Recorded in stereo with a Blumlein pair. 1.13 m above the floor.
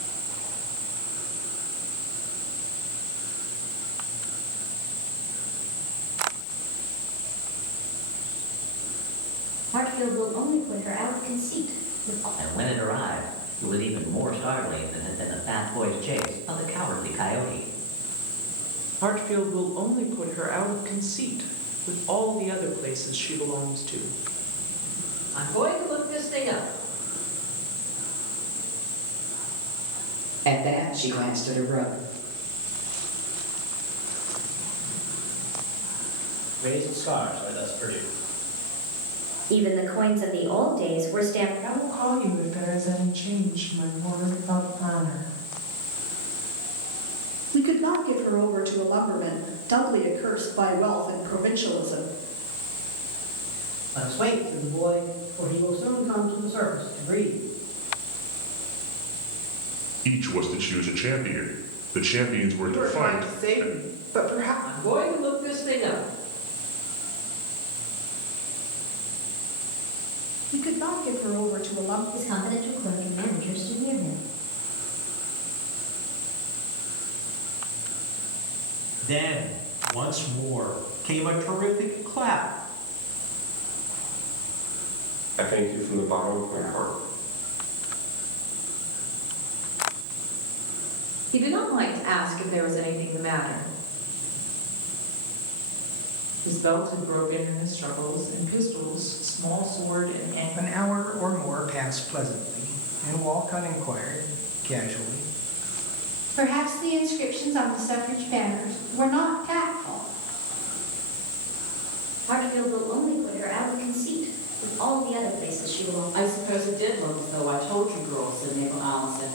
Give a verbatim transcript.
Hartfield will only put her out of conceit. And when it arrived, it was even more startling than had been the fat boy's chase of the cowardly coyote. Hartfield will only put her out of conceit with all the other places she belongs to. I'm going to look this thing up. At that, she glanced at her brother. Basal scars are thus produced. Even the coins of the old days were stamped. I will call you if there is any change to my word of honor. We could not give her over to a lumberman, doubly accursed by wealth and provincialism. Let us wait for the boy, for he will soon come to the surface to breathe. Each was to choose a champion. The champions were to fight. To save me, but perhaps I'm going to look this thing up. We could not give her over to a lump. His confidential clerk and manager stood near him. Then, once more, came a terrific clap. I thank you from the bottom of my heart. He did not like to ask if there was anything the matter. His belt had broken in his struggles, and pistols, small sword, and ankle. An hour or more passed pleasantly, and Walcott inquired, casually. Perhaps the inscriptions on the suffrage banners were not tactful. Hartfield will only put her out of conceit with all the other places she belongs. I suppose it did look as though I told you girls, said Mabel Allison.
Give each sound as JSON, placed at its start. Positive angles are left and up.
{"t": 9.7, "sound": "a woman speaking", "azimuth_deg": -50, "distance_m": 1.2}
{"t": 12.4, "sound": "a man speaking", "azimuth_deg": -50, "distance_m": 1.1}
{"t": 19.0, "sound": "a woman speaking", "azimuth_deg": -35, "distance_m": 0.5}
{"t": 25.3, "sound": "a woman speaking", "azimuth_deg": -50, "distance_m": 0.9}
{"t": 30.4, "sound": "a man speaking", "azimuth_deg": -55, "distance_m": 0.6}
{"t": 36.6, "sound": "a man speaking", "azimuth_deg": -60, "distance_m": 1.1}
{"t": 39.5, "sound": "a woman speaking", "azimuth_deg": -50, "distance_m": 0.7}
{"t": 41.6, "sound": "a woman speaking", "azimuth_deg": -45, "distance_m": 1.0}
{"t": 47.5, "sound": "a woman speaking", "azimuth_deg": -65, "distance_m": 0.5}
{"t": 54.0, "sound": "a man speaking", "azimuth_deg": -45, "distance_m": 0.9}
{"t": 60.0, "sound": "a man speaking", "azimuth_deg": -35, "distance_m": 0.5}
{"t": 62.6, "sound": "a woman speaking", "azimuth_deg": -50, "distance_m": 0.7}
{"t": 64.6, "sound": "a woman speaking", "azimuth_deg": -65, "distance_m": 0.9}
{"t": 70.5, "sound": "a woman speaking", "azimuth_deg": 40, "distance_m": 0.5}
{"t": 72.1, "sound": "a woman speaking", "azimuth_deg": -50, "distance_m": 1.2}
{"t": 79.0, "sound": "a man speaking", "azimuth_deg": -35, "distance_m": 0.9}
{"t": 85.4, "sound": "a man speaking", "azimuth_deg": -55, "distance_m": 1.0}
{"t": 91.3, "sound": "a woman speaking", "azimuth_deg": -60, "distance_m": 0.6}
{"t": 96.5, "sound": "a woman speaking", "azimuth_deg": -70, "distance_m": 0.6}
{"t": 100.5, "sound": "a man speaking", "azimuth_deg": -10, "distance_m": 0.6}
{"t": 106.4, "sound": "a woman speaking", "azimuth_deg": -50, "distance_m": 1.1}
{"t": 112.3, "sound": "a woman speaking", "azimuth_deg": -55, "distance_m": 0.9}
{"t": 116.1, "sound": "a woman speaking", "azimuth_deg": -70, "distance_m": 1.1}